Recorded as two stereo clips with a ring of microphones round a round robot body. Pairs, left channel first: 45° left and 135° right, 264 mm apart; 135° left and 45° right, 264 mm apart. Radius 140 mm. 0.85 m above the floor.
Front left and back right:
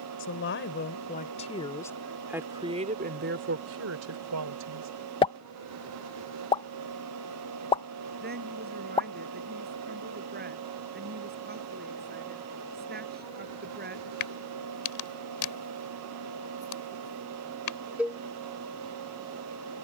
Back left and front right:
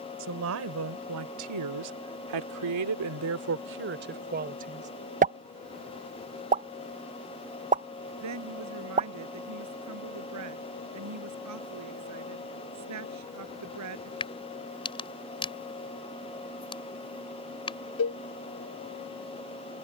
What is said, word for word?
Saliva, like tears, had creative and therefore curative qualities. Then he was reminded that he must crumble the bread, and he was awfully excited, snatched up the bread,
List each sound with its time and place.
0.2 s a woman speaking: straight ahead; by 4.9 s 110° right
5.2 s a pop: 10° right
8.2 s a woman speaking: 75° right
14.2 s a crack: 60° left
18.0 s a cowbell: 140° left